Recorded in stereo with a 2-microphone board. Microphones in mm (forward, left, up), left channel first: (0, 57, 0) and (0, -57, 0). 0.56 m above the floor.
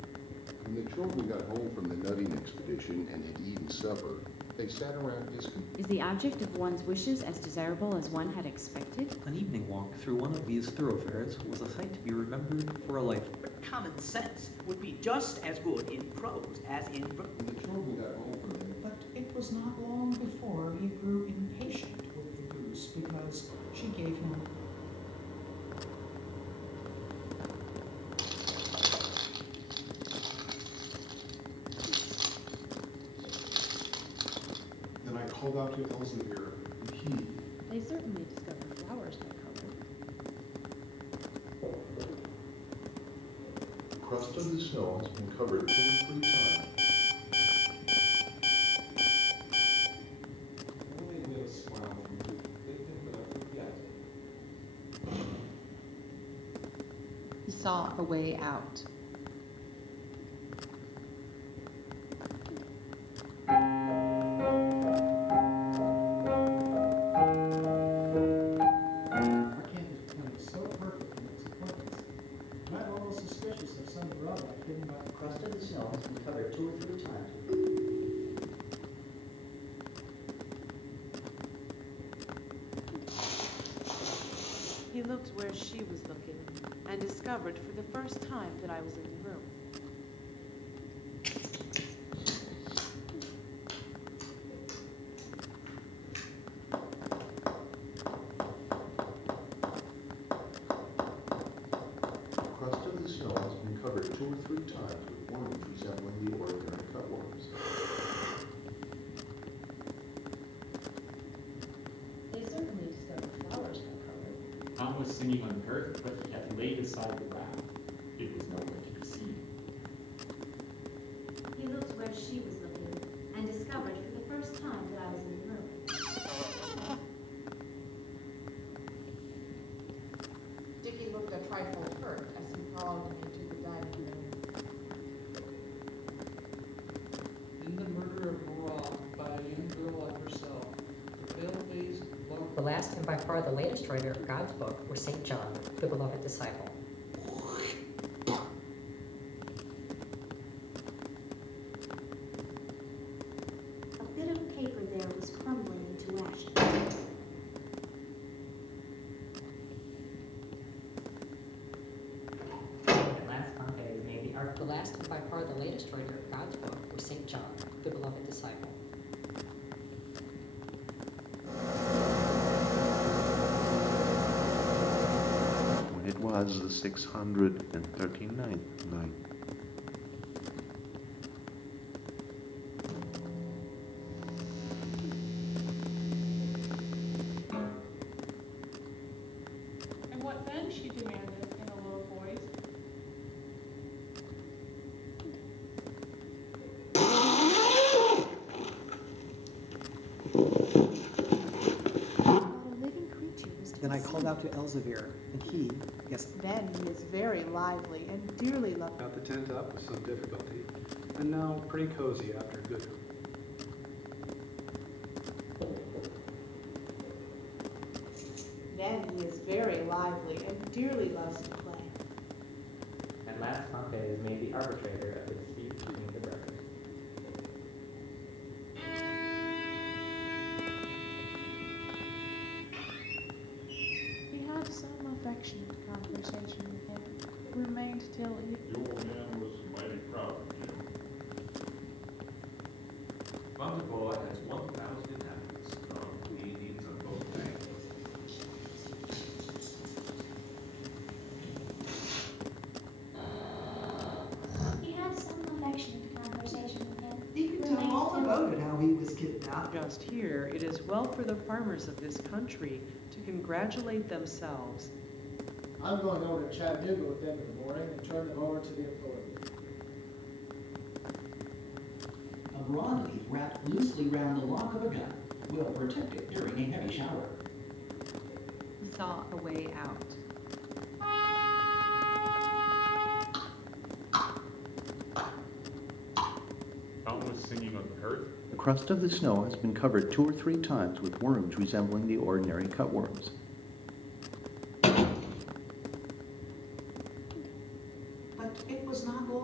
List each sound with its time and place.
0.6 s a man speaking: 15° right (ahead or behind), 1.5 m; by 5.7 s 45° left (ahead or behind), 1.8 m
5.8 s a woman speaking: 20° left (ahead or behind), 0.7 m
9.2 s a man speaking: 5° left (ahead or behind), 1.3 m
13.4 s a man speaking: 10° left (ahead or behind), 1.4 m
17.3 s a man speaking: 60° left (ahead or behind), 3 m
18.8 s a woman speaking: 75° right (ahead or behind), 2 m
23.5 s a microwave: 10° left (ahead or behind), 1.3 m
28.2 s keys jangling: 40° right (ahead or behind), 0.7 m
35.0 s a man speaking: 10° left (ahead or behind), 3.5 m
37.7 s a woman speaking: centre (ahead or behind), 0.8 m
41.6 s a dropped coin: 30° left (ahead or behind), 6 m
44.0 s a man speaking: 55° right (ahead or behind), 2.5 m
45.7 s an alarm clock: 70° left (ahead or behind), 0.6 m
50.9 s a man speaking: 45° left (ahead or behind), 3.5 m
55.0 s an explosion: 80° right, 0.8 m
57.5 s a woman speaking: 40° right (ahead or behind), 0.8 m
63.5 s a piano: 5° right (ahead or behind), 4.5 m
69.5 s a man speaking: 70° right (ahead or behind), 4 m
75.1 s a man speaking: 45° left (ahead or behind), 2.5 m
77.5 s a ringtone: 25° right (ahead or behind), 1.6 m
83.1 s footsteps: 55° left (ahead or behind), 1.6 m; by 84.8 s 65° left (ahead or behind), 1.8 m
84.9 s a woman speaking: 5° right (ahead or behind), 0.9 m
91.2 s footsteps: 10° left (ahead or behind), 0.7 m; by 96.2 s 70° left (ahead or behind), 3.5 m
96.7 s tapping: 20° left (ahead or behind), 1.0 m
102.5 s a man speaking: 45° left (ahead or behind), 2.0 m
107.5 s breathing: 30° right (ahead or behind), 1.7 m
112.3 s a woman speaking: 45° left (ahead or behind), 3 m
114.8 s a man speaking: 60° left (ahead or behind), 4.5 m
121.6 s a woman speaking: 20° left (ahead or behind), 5 m
125.9 s a cupboard door: 10° right (ahead or behind), 0.7 m
130.8 s a woman speaking: 40° right (ahead or behind), 3 m
137.6 s a woman speaking: 70° left (ahead or behind), 3.5 m
142.6 s a man speaking: 20° left (ahead or behind), 1.7 m
147.2 s throat clearing: 55° right (ahead or behind), 1.0 m
154.0 s a woman speaking: 25° right (ahead or behind), 1.8 m
156.6 s a door slam: 25° right (ahead or behind), 4.5 m
163.1 s a man speaking: 55° right (ahead or behind), 5 m
164.6 s a man speaking: 50° left (ahead or behind), 1.8 m
171.5 s a rattle: 30° right (ahead or behind), 1.2 m
175.9 s a man speaking: 15° left (ahead or behind), 0.6 m
182.9 s a microwave: 35° right (ahead or behind), 2.5 m
187.5 s a snare drum: 15° left (ahead or behind), 6.5 m
190.1 s a woman speaking: centre (ahead or behind), 4 m
196.9 s a zipper: 80° left, 0.6 m
202.5 s a woman speaking: 30° right (ahead or behind), 0.6 m
203.8 s a man speaking: 25° right (ahead or behind), 0.7 m
206.3 s a woman speaking: 35° left (ahead or behind), 0.9 m
209.0 s a man speaking: 15° right (ahead or behind), 1.6 m
215.6 s a dropped coin: 55° right (ahead or behind), 3 m
218.7 s a woman speaking: 55° left (ahead or behind), 1.9 m
223.3 s a man speaking: 45° left (ahead or behind), 1.5 m
228.8 s a violin: centre (ahead or behind), 2.5 m
232.7 s a squeak: 25° left (ahead or behind), 5 m
234.3 s a woman speaking: 35° left (ahead or behind), 0.9 m
238.7 s a man speaking: 55° left (ahead or behind), 5 m
243.6 s a man speaking: 40° left (ahead or behind), 5.5 m
247.0 s running footsteps: 30° left (ahead or behind), 4.5 m; by 252.2 s 75° left (ahead or behind), 2.5 m
251.8 s tearing paper: 55° right (ahead or behind), 4.5 m
253.1 s snoring: 10° left (ahead or behind), 5 m
254.8 s a woman speaking: 60° left (ahead or behind), 4.5 m
257.4 s a woman speaking: centre (ahead or behind), 4 m
259.7 s a woman speaking: 5° right (ahead or behind), 1.1 m
265.8 s a man speaking: 50° left (ahead or behind), 4 m
272.5 s a man speaking: 75° left (ahead or behind), 3.5 m
278.8 s a woman speaking: 15° right (ahead or behind), 0.8 m
281.0 s a trumpet: 50° right (ahead or behind), 1.2 m
283.3 s a clap: 50° right (ahead or behind), 3 m
287.1 s a man speaking: 20° left (ahead or behind), 1.7 m
288.5 s a man speaking: 15° right (ahead or behind), 0.7 m
294.8 s a thud: 85° left, 1.3 m
298.4 s a woman speaking: 15° left (ahead or behind), 5 m